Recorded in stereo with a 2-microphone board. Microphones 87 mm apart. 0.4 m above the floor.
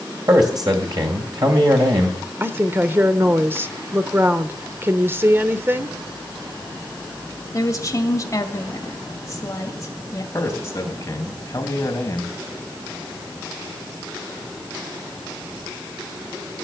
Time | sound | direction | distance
0.3 | a man speaking | 50° right (ahead or behind) | 2.5 m
2.4 | a woman speaking | 25° right (ahead or behind) | 1.0 m
7.5 | a woman speaking | 35° left (ahead or behind) | 2 m
10.3 | a man speaking | 35° left (ahead or behind) | 3 m